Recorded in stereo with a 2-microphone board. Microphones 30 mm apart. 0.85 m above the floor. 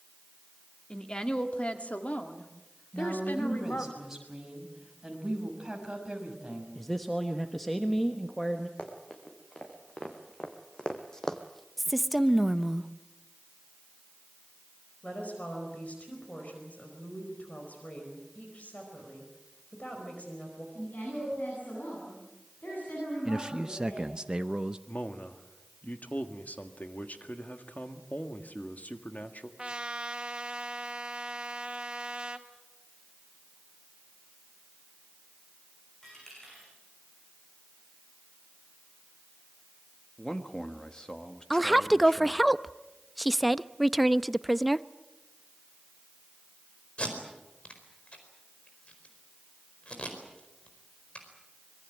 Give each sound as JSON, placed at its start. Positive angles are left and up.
{"t": 0.9, "sound": "a woman speaking", "side_deg": 25, "distance_m": 2.0}
{"t": 2.9, "sound": "a woman speaking", "side_deg": -15, "distance_m": 6.5}
{"t": 6.8, "sound": "a man speaking", "side_deg": 10, "distance_m": 1.2}
{"t": 8.8, "sound": "running footsteps", "side_deg": 40, "distance_m": 5.0}
{"t": 11.8, "sound": "a woman speaking", "side_deg": 0, "distance_m": 0.9}
{"t": 15.0, "sound": "a woman speaking", "side_deg": 45, "distance_m": 4.5}
{"t": 20.8, "sound": "a woman speaking", "side_deg": 70, "distance_m": 8.5}
{"t": 23.2, "sound": "a man speaking", "side_deg": -25, "distance_m": 0.6}
{"t": 24.9, "sound": "a man speaking", "side_deg": 60, "distance_m": 1.7}
{"t": 29.6, "sound": "a trumpet", "side_deg": -30, "distance_m": 1.4}
{"t": 36.0, "sound": "a dropped coin", "side_deg": 15, "distance_m": 9.5}
{"t": 40.2, "sound": "a man speaking", "side_deg": 30, "distance_m": 1.5}
{"t": 41.5, "sound": "a woman speaking", "side_deg": 5, "distance_m": 0.5}
{"t": 47.0, "sound": "tape being pulled", "side_deg": 35, "distance_m": 4.5}